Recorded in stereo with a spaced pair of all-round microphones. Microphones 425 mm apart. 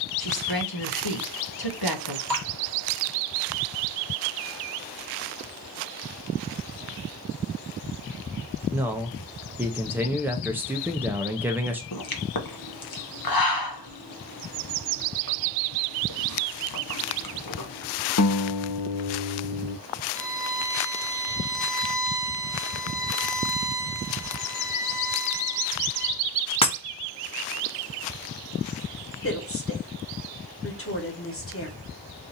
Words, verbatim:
She sprang to her feet, took back her... No, he continued after stooping down and giving a... Fiddlestick, retorted Miss Terry.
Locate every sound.
0.2 s a woman speaking: 55° left (ahead or behind), 1.0 m
2.3 s dripping: 55° right (ahead or behind), 0.9 m
8.7 s a man speaking: 5° right (ahead or behind), 0.5 m
11.9 s a pop: 55° left (ahead or behind), 0.7 m
18.2 s a guitar: 45° left (ahead or behind), 0.7 m
20.1 s a violin: 10° right (ahead or behind), 0.6 m
26.6 s breaking glass: 15° left (ahead or behind), 0.7 m
29.2 s a woman speaking: 30° left (ahead or behind), 1.2 m